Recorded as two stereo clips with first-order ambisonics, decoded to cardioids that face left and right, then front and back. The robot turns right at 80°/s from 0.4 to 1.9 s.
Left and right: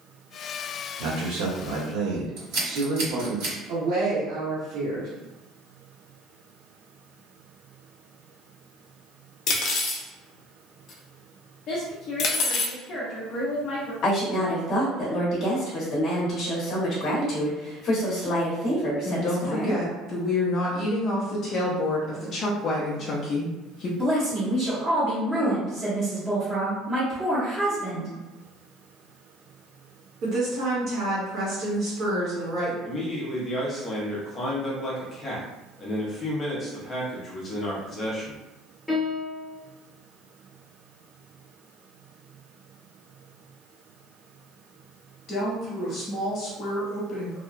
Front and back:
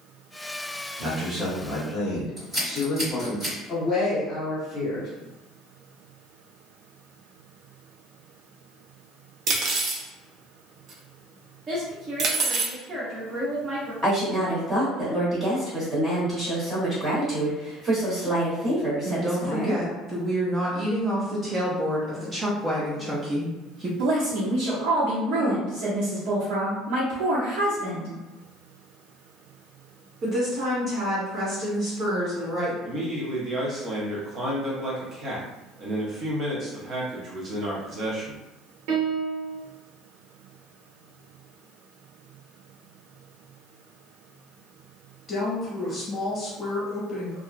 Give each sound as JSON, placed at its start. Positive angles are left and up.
{"t": 1.0, "sound": "a man speaking", "azimuth_deg": -135, "distance_m": 1.3}
{"t": 2.4, "sound": "scissors", "azimuth_deg": -110, "distance_m": 1.9}
{"t": 3.7, "sound": "a woman speaking", "azimuth_deg": -80, "distance_m": 1.3}
{"t": 9.5, "sound": "cutlery clinking", "azimuth_deg": 135, "distance_m": 0.5}
{"t": 11.7, "sound": "a woman speaking", "azimuth_deg": 125, "distance_m": 0.7}
{"t": 14.0, "sound": "a woman speaking", "azimuth_deg": 120, "distance_m": 1.1}
{"t": 19.1, "sound": "a woman speaking", "azimuth_deg": 115, "distance_m": 0.5}
{"t": 24.0, "sound": "a woman speaking", "azimuth_deg": -170, "distance_m": 1.2}
{"t": 30.2, "sound": "a woman speaking", "azimuth_deg": -130, "distance_m": 1.4}
{"t": 32.8, "sound": "a man speaking", "azimuth_deg": 140, "distance_m": 0.8}
{"t": 38.9, "sound": "a piano", "azimuth_deg": 175, "distance_m": 1.2}
{"t": 45.3, "sound": "a woman speaking", "azimuth_deg": 60, "distance_m": 0.9}